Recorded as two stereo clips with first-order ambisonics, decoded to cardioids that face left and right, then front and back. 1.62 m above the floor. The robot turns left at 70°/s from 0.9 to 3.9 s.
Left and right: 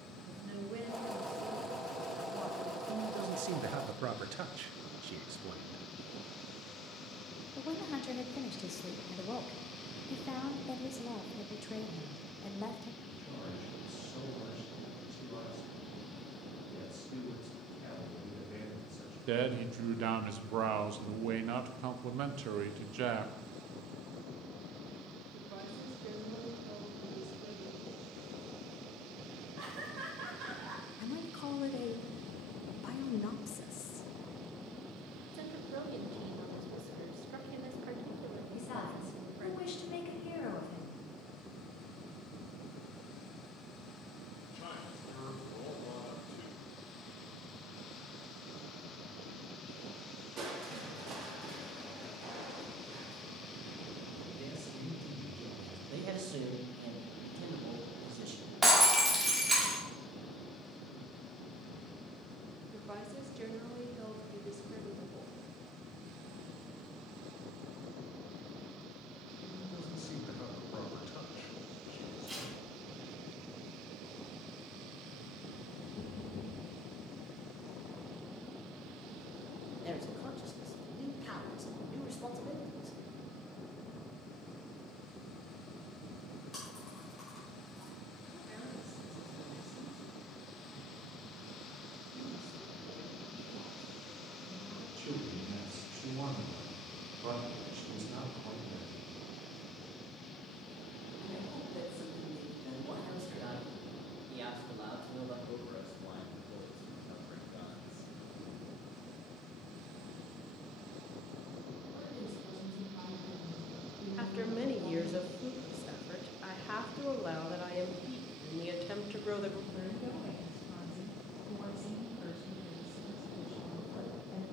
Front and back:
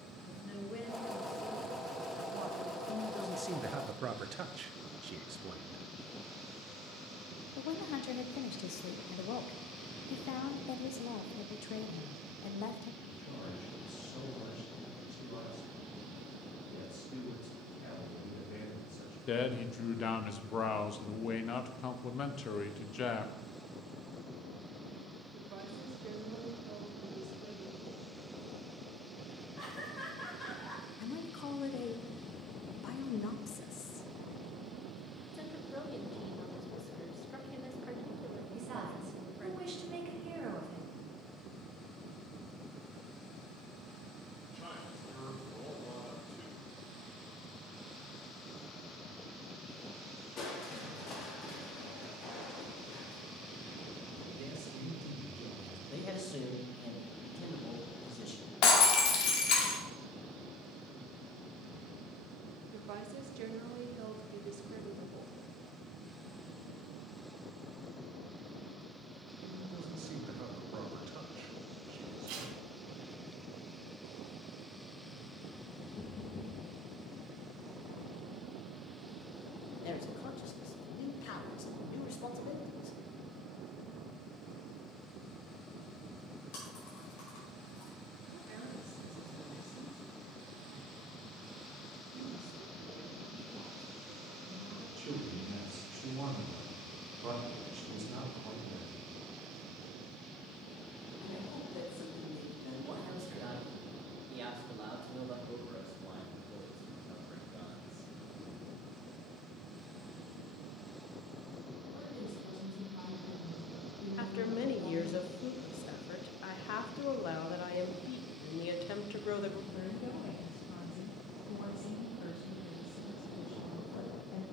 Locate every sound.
0.2 s a man speaking: 70° right, 1.8 m; by 2.8 s 155° left, 1.8 m
2.9 s a man speaking: 50° right, 0.7 m; by 5.8 s 120° right, 0.7 m
7.6 s a woman speaking: 10° left, 0.8 m
13.0 s a man speaking: 5° right, 5.5 m
19.3 s a man speaking: 55° right, 0.7 m
25.3 s a woman speaking: 125° right, 1.2 m
29.6 s laughter: 65° right, 3.5 m
31.0 s a woman speaking: 50° left, 0.7 m
35.3 s a woman speaking: 85° right, 1.2 m
38.5 s a woman speaking: 115° left, 1.5 m
44.4 s a man speaking: 75° left, 1.9 m
50.4 s crushing: 45° right, 1.9 m
54.3 s a man speaking: 140° right, 3 m
55.9 s a man speaking: 65° right, 1.6 m
58.6 s breaking glass: 15° right, 2 m
62.7 s a woman speaking: 170° right, 1.3 m
69.4 s a man speaking: 145° left, 1.6 m
72.3 s tape being pulled: 170° right, 3 m
76.0 s knocking: 40° left, 0.9 m
79.8 s a man speaking: straight ahead, 1.4 m
86.5 s chewing: straight ahead, 5.5 m
88.3 s a woman speaking: 165° right, 3.5 m
95.0 s a man speaking: 120° right, 2 m
101.2 s a woman speaking: 5° left, 3.5 m
102.9 s a man speaking: 125° right, 3 m
105.5 s a man speaking: 85° left, 1.0 m
111.9 s a woman speaking: 5° left, 3.5 m
114.2 s a woman speaking: 5° left, 0.9 m
119.7 s a woman speaking: 15° left, 1.3 m